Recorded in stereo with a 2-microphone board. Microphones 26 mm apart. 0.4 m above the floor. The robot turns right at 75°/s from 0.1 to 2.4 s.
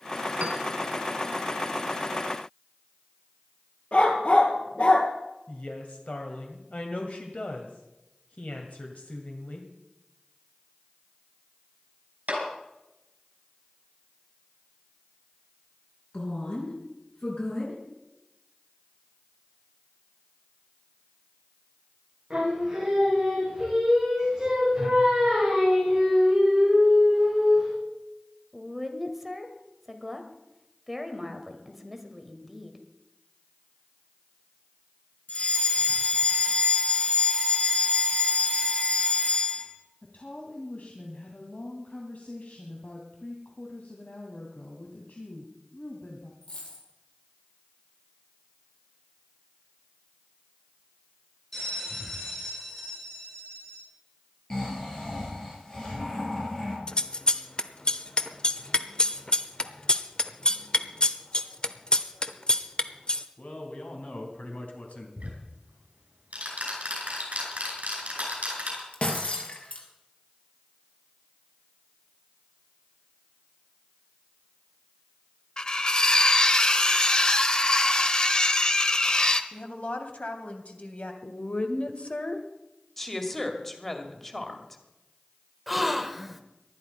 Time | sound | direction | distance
0.4 | a piano | 80° right | 2.5 m
3.9 | a dog barking | 55° left (ahead or behind) | 2.5 m
5.5 | a woman speaking | 60° left (ahead or behind) | 1.8 m
12.3 | a clap | 65° right (ahead or behind) | 4.5 m
16.1 | a woman speaking | 60° left (ahead or behind) | 4.5 m
22.3 | singing | 15° right (ahead or behind) | 10 m
28.5 | a woman speaking | 5° right (ahead or behind) | 2.0 m
35.3 | a fire alarm | 60° left (ahead or behind) | 7 m
40.0 | a woman speaking | 70° left (ahead or behind) | 2.5 m
46.4 | a dropped coin | 55° left (ahead or behind) | 6.5 m
51.5 | a bell | 10° left (ahead or behind) | 5 m
54.5 | snoring | 25° left (ahead or behind) | 8 m
56.9 | scissors | 35° left (ahead or behind) | 0.8 m
63.4 | a man speaking | 60° left (ahead or behind) | 3.5 m
65.2 | ticking | 60° right (ahead or behind) | 6 m
68.9 | breaking glass | 55° left (ahead or behind) | 3 m
75.6 | cutlery clinking | 30° left (ahead or behind) | 0.9 m
79.5 | a woman speaking | 60° left (ahead or behind) | 2.5 m
81.2 | a woman speaking | 50° left (ahead or behind) | 1.7 m
83.0 | a woman speaking | 10° left (ahead or behind) | 2 m
85.7 | a gasp | 5° right (ahead or behind) | 1.0 m